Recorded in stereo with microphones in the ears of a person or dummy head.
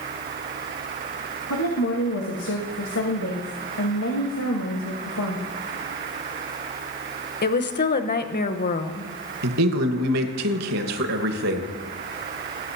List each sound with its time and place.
1.5 s a woman speaking: 75° left (ahead or behind), 1.2 m
7.4 s a woman speaking: 40° left (ahead or behind), 0.8 m
9.4 s a man speaking: 65° right (ahead or behind), 1.3 m